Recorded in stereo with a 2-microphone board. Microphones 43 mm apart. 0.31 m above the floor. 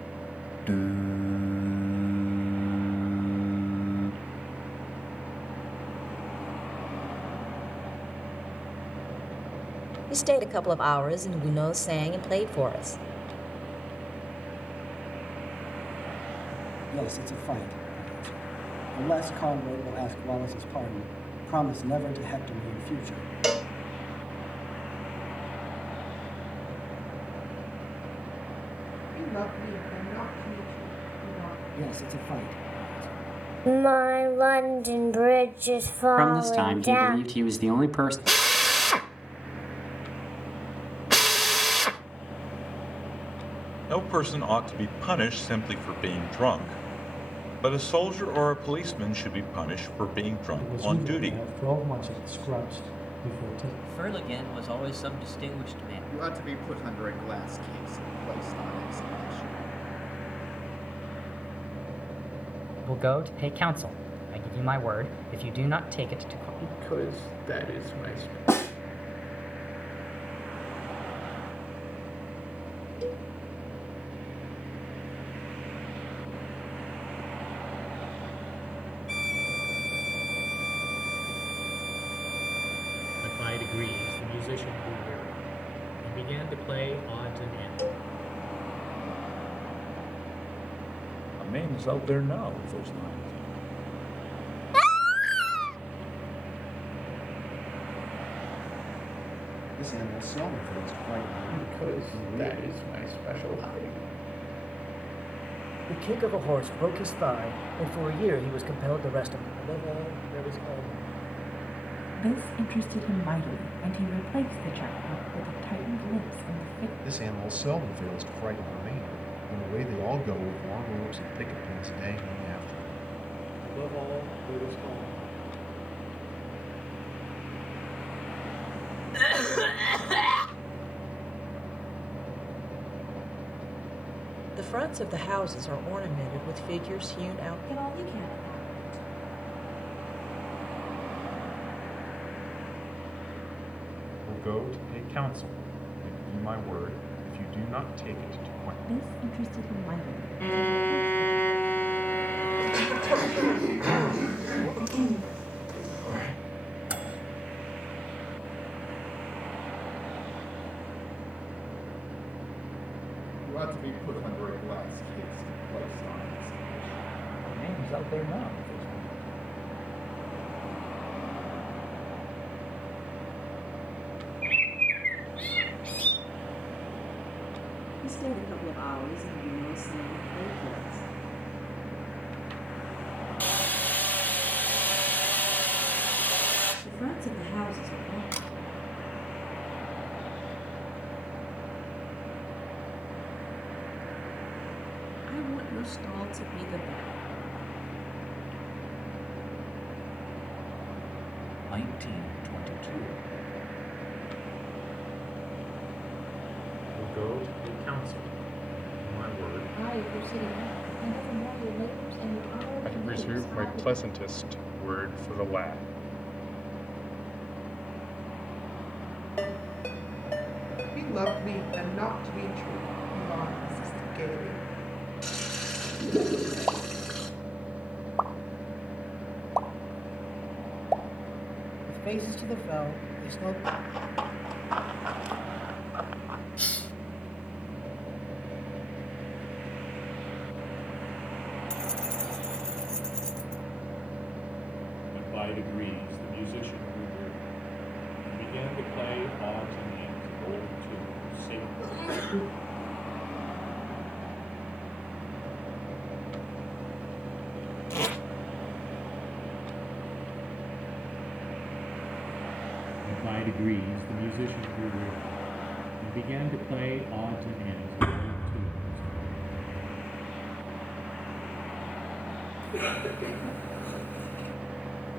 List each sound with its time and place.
0.7 s singing: 45° left (ahead or behind), 1.1 m
10.1 s a woman speaking: 5° left (ahead or behind), 1.0 m
16.9 s a man speaking: 50° left (ahead or behind), 2.5 m
23.4 s a cowbell: 5° right (ahead or behind), 0.8 m
29.1 s a woman speaking: 55° left (ahead or behind), 6.5 m
31.8 s a man speaking: 35° left (ahead or behind), 2.5 m
33.7 s singing: 60° right (ahead or behind), 0.7 m
36.2 s a man speaking: centre (ahead or behind), 2 m
38.3 s a drill: centre (ahead or behind), 0.7 m
43.9 s a man speaking: 20° left (ahead or behind), 1.1 m
50.6 s a man speaking: 30° right (ahead or behind), 1.8 m
53.8 s a man speaking: 10° left (ahead or behind), 1.3 m
56.1 s a man speaking: centre (ahead or behind), 3.5 m
62.8 s a man speaking: 35° right (ahead or behind), 1.3 m
66.6 s a man speaking: 55° left (ahead or behind), 4.5 m
68.5 s a snare drum: 80° left, 3 m
73.0 s a cowbell: 30° right (ahead or behind), 1.9 m
79.1 s a violin: centre (ahead or behind), 0.8 m
83.2 s a man speaking: 50° left (ahead or behind), 4.5 m
87.8 s a cowbell: 70° left (ahead or behind), 0.9 m
91.4 s a man speaking: 5° left (ahead or behind), 1.3 m
94.7 s a baby crying: 10° left (ahead or behind), 0.5 m
99.8 s a man speaking: 50° left (ahead or behind), 2.5 m
101.5 s a man speaking: 35° right (ahead or behind), 5.5 m
105.9 s a man speaking: 30° right (ahead or behind), 1.5 m
109.6 s a man speaking: 55° left (ahead or behind), 5.5 m
112.2 s a woman speaking: 40° left (ahead or behind), 2 m
117.0 s a man speaking: 35° right (ahead or behind), 1.5 m
123.6 s a man speaking: 55° left (ahead or behind), 6.5 m
129.1 s a cough: 20° left (ahead or behind), 1.4 m
134.6 s a woman speaking: 20° right (ahead or behind), 0.9 m
137.7 s a woman speaking: 70° left (ahead or behind), 7.5 m
144.2 s a man speaking: 30° right (ahead or behind), 1.6 m
148.8 s a woman speaking: 5° left (ahead or behind), 1.9 m
150.4 s a violin: 55° left (ahead or behind), 1.3 m
152.6 s throat clearing: 25° right (ahead or behind), 9.5 m
156.9 s a microwave: 35° right (ahead or behind), 1.0 m
163.5 s a man speaking: 45° left (ahead or behind), 10 m
167.5 s a man speaking: 40° left (ahead or behind), 1.1 m
174.4 s a bird: 40° left (ahead or behind), 4 m
178.0 s a woman speaking: 65° left (ahead or behind), 3.5 m
183.4 s hammering: 45° left (ahead or behind), 3.5 m
186.8 s a woman speaking: 70° left (ahead or behind), 4.5 m
188.3 s a camera shutter: 65° left (ahead or behind), 1.8 m
195.3 s a woman speaking: 5° left (ahead or behind), 3.5 m
201.7 s a man speaking: 40° left (ahead or behind), 2.0 m
206.9 s a man speaking: 25° right (ahead or behind), 4.5 m
209.8 s a woman speaking: 35° left (ahead or behind), 9 m
212.8 s a man speaking: 20° left (ahead or behind), 0.9 m
219.4 s a ringtone: 50° left (ahead or behind), 4.5 m
220.9 s a woman speaking: 20° left (ahead or behind), 6 m
225.2 s a toilet flushing: 10° left (ahead or behind), 3.5 m
226.7 s a pop: 15° left (ahead or behind), 1.6 m
231.9 s a man speaking: 35° left (ahead or behind), 1.9 m
233.6 s running footsteps: centre (ahead or behind), 5 m; by 236.4 s 55° right (ahead or behind), 2.5 m
236.6 s a hiss: 35° left (ahead or behind), 0.7 m
241.7 s keys jangling: 20° left (ahead or behind), 1.2 m
245.1 s a man speaking: 55° left (ahead or behind), 7.5 m
251.8 s a sneeze: 70° left (ahead or behind), 9 m
257.9 s tape being pulled: 80° left, 5.5 m
263.1 s a man speaking: 50° right (ahead or behind), 2.5 m
268.0 s an explosion: 55° left (ahead or behind), 4 m
272.6 s a cough: 55° left (ahead or behind), 3.5 m